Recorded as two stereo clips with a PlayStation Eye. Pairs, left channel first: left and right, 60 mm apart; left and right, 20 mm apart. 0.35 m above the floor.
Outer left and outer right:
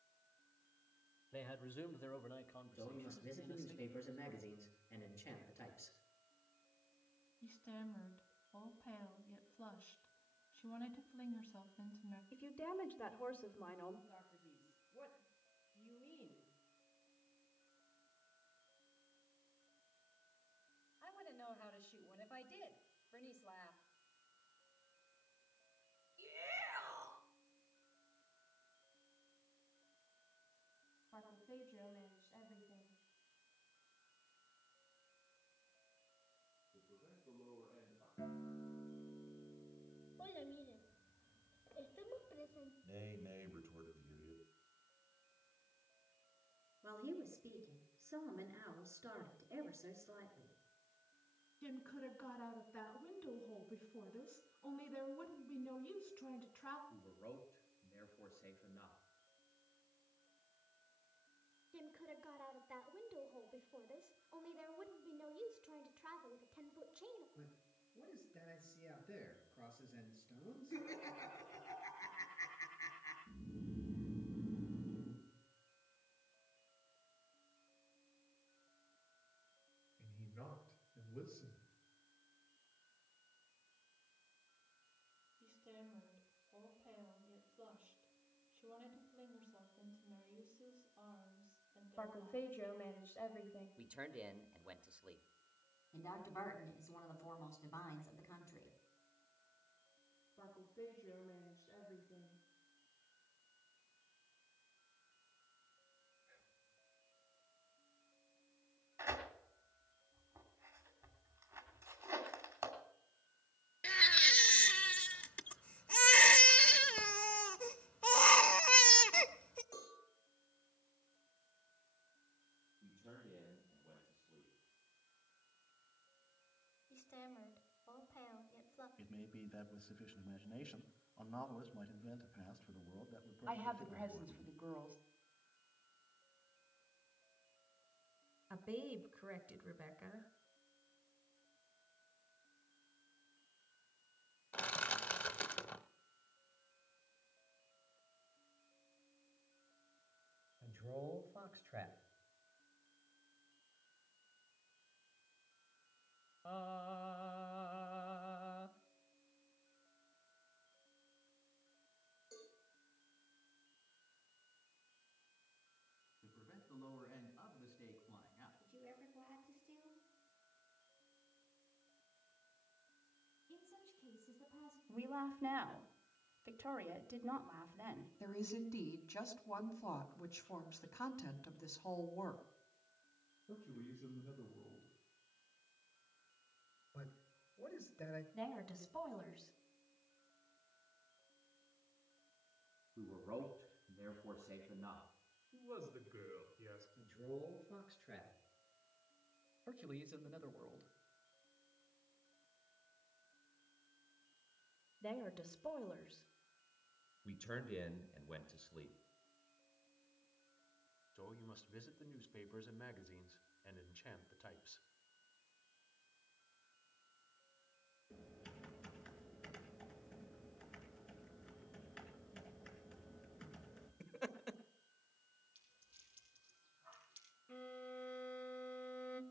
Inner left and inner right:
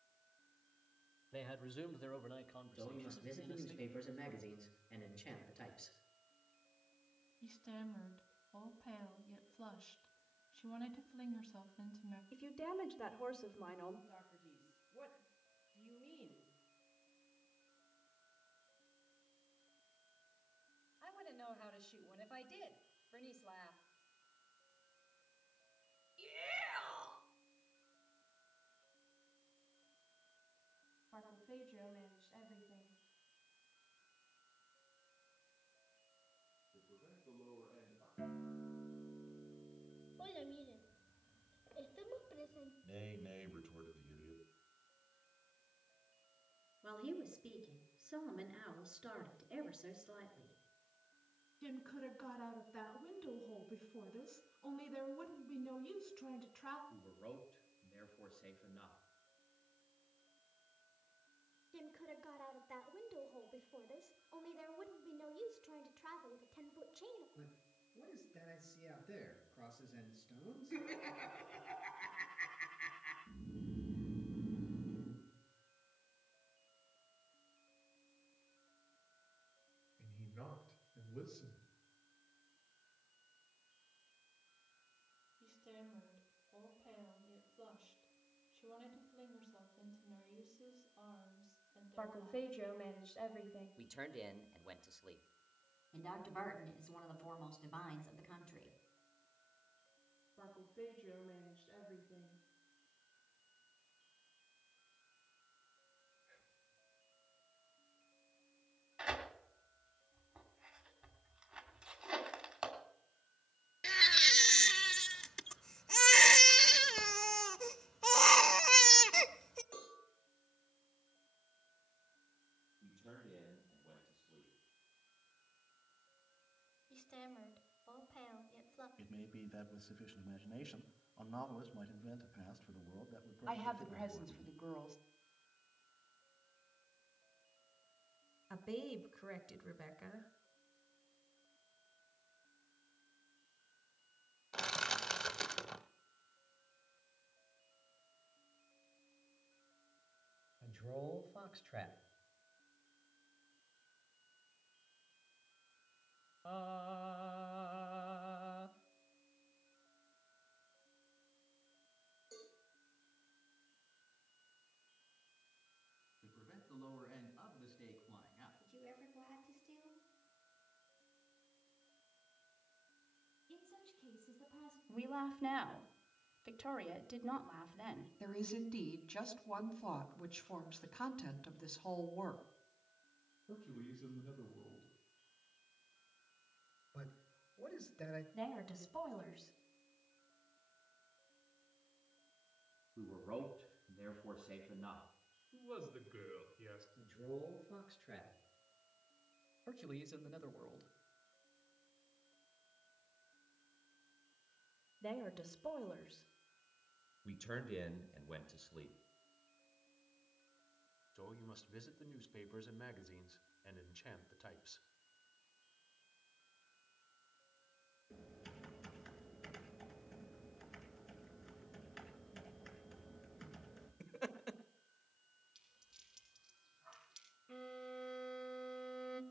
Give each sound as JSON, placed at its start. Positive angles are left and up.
{"t": 1.3, "sound": "a man speaking", "side_deg": 30, "distance_m": 0.9}
{"t": 2.8, "sound": "a man speaking", "side_deg": 50, "distance_m": 5.0}
{"t": 7.4, "sound": "a woman speaking", "side_deg": 35, "distance_m": 2.0}
{"t": 12.3, "sound": "a woman speaking", "side_deg": 30, "distance_m": 1.1}
{"t": 14.1, "sound": "a man speaking", "side_deg": 40, "distance_m": 7.5}
{"t": 21.0, "sound": "a woman speaking", "side_deg": 35, "distance_m": 1.7}
{"t": 26.2, "sound": "a shout", "side_deg": -50, "distance_m": 1.7}
{"t": 31.1, "sound": "a woman speaking", "side_deg": 40, "distance_m": 3.0}
{"t": 36.7, "sound": "a man speaking", "side_deg": 5, "distance_m": 7.5}
{"t": 38.2, "sound": "a guitar", "side_deg": 65, "distance_m": 2.0}
{"t": 40.2, "sound": "a child speaking", "side_deg": 35, "distance_m": 1.3}
{"t": 42.8, "sound": "a man speaking", "side_deg": -50, "distance_m": 2.0}
{"t": 46.8, "sound": "a woman speaking", "side_deg": -45, "distance_m": 4.5}
{"t": 51.6, "sound": "a woman speaking", "side_deg": 25, "distance_m": 4.5}
{"t": 56.9, "sound": "a man speaking", "side_deg": 50, "distance_m": 3.5}
{"t": 61.7, "sound": "a woman speaking", "side_deg": -15, "distance_m": 1.4}
{"t": 67.3, "sound": "a man speaking", "side_deg": 20, "distance_m": 6.5}
{"t": 70.7, "sound": "laughter", "side_deg": 80, "distance_m": 5.0}
{"t": 73.3, "sound": "snoring", "side_deg": -10, "distance_m": 8.0}
{"t": 80.0, "sound": "a man speaking", "side_deg": 30, "distance_m": 6.0}
{"t": 85.4, "sound": "a woman speaking", "side_deg": -20, "distance_m": 8.5}
{"t": 92.0, "sound": "a woman speaking", "side_deg": 35, "distance_m": 1.6}
{"t": 93.8, "sound": "a man speaking", "side_deg": -20, "distance_m": 0.9}
{"t": 95.9, "sound": "a woman speaking", "side_deg": 60, "distance_m": 3.5}
{"t": 100.4, "sound": "a woman speaking", "side_deg": 65, "distance_m": 4.0}
{"t": 106.3, "sound": "whispering", "side_deg": -25, "distance_m": 5.5}
{"t": 109.0, "sound": "tearing paper", "side_deg": -50, "distance_m": 2.5}
{"t": 113.8, "sound": "a baby crying", "side_deg": 25, "distance_m": 0.6}
{"t": 119.7, "sound": "a cowbell", "side_deg": 85, "distance_m": 4.0}
{"t": 122.8, "sound": "a man speaking", "side_deg": -15, "distance_m": 7.5}
{"t": 126.9, "sound": "a woman speaking", "side_deg": 50, "distance_m": 1.7}
{"t": 129.0, "sound": "a man speaking", "side_deg": 20, "distance_m": 1.7}
{"t": 133.5, "sound": "a woman speaking", "side_deg": -25, "distance_m": 2.0}
{"t": 138.5, "sound": "a woman speaking", "side_deg": -25, "distance_m": 1.2}
{"t": 144.5, "sound": "crushing", "side_deg": 30, "distance_m": 0.6}
{"t": 150.6, "sound": "a man speaking", "side_deg": -45, "distance_m": 2.0}
{"t": 156.4, "sound": "singing", "side_deg": 20, "distance_m": 1.0}
{"t": 162.3, "sound": "a cowbell", "side_deg": -5, "distance_m": 7.5}
{"t": 166.2, "sound": "a man speaking", "side_deg": 45, "distance_m": 2.5}
{"t": 168.6, "sound": "a woman speaking", "side_deg": -15, "distance_m": 8.5}
{"t": 173.5, "sound": "a woman speaking", "side_deg": 45, "distance_m": 9.0}
{"t": 174.9, "sound": "a woman speaking", "side_deg": -45, "distance_m": 1.4}
{"t": 178.2, "sound": "a woman speaking", "side_deg": 55, "distance_m": 1.8}
{"t": 183.5, "sound": "a man speaking", "side_deg": 30, "distance_m": 7.5}
{"t": 186.9, "sound": "a man speaking", "side_deg": 45, "distance_m": 1.8}
{"t": 188.3, "sound": "a woman speaking", "side_deg": 10, "distance_m": 3.0}
{"t": 193.0, "sound": "a man speaking", "side_deg": -40, "distance_m": 3.0}
{"t": 195.5, "sound": "a man speaking", "side_deg": -55, "distance_m": 4.0}
{"t": 197.0, "sound": "a man speaking", "side_deg": 5, "distance_m": 5.5}
{"t": 199.7, "sound": "a man speaking", "side_deg": -25, "distance_m": 1.3}
{"t": 205.0, "sound": "a woman speaking", "side_deg": 15, "distance_m": 1.0}
{"t": 207.2, "sound": "a man speaking", "side_deg": 20, "distance_m": 1.5}
{"t": 211.2, "sound": "a man speaking", "side_deg": 30, "distance_m": 1.0}
{"t": 218.1, "sound": "typing on a keyboard", "side_deg": 15, "distance_m": 2.5}
{"t": 224.0, "sound": "laughter", "side_deg": 5, "distance_m": 1.1}
{"t": 225.6, "sound": "a rattle", "side_deg": -25, "distance_m": 5.0}
{"t": 227.5, "sound": "a violin", "side_deg": 30, "distance_m": 1.2}